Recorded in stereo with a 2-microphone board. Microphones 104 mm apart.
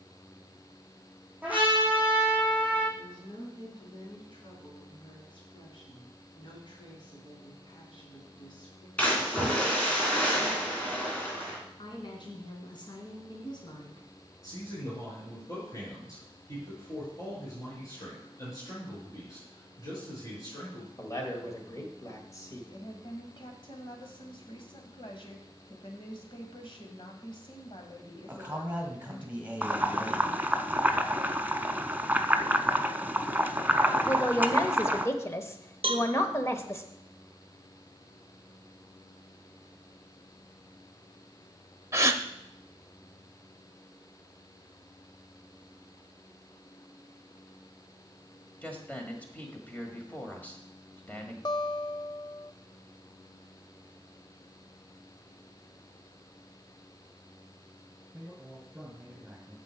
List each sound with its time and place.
1.4 s a trumpet: 15° right (ahead or behind), 5 m
3.0 s a woman speaking: 45° left (ahead or behind), 4 m
9.0 s a splash: 15° left (ahead or behind), 3 m
11.8 s a woman speaking: 45° left (ahead or behind), 3 m
14.4 s a man speaking: 30° left (ahead or behind), 5.5 m
21.0 s a man speaking: 35° left (ahead or behind), 1.6 m
22.7 s a woman speaking: 55° left (ahead or behind), 1.7 m
28.3 s a man speaking: 15° right (ahead or behind), 2.0 m
29.6 s boiling: 15° right (ahead or behind), 0.6 m
34.1 s a man speaking: 25° left (ahead or behind), 0.9 m
35.8 s a cowbell: 65° right (ahead or behind), 0.7 m
41.9 s a gasp: 30° right (ahead or behind), 0.6 m
48.6 s a man speaking: 15° left (ahead or behind), 1.6 m
51.5 s a guitar: 45° left (ahead or behind), 0.6 m
58.1 s a man speaking: 15° right (ahead or behind), 2 m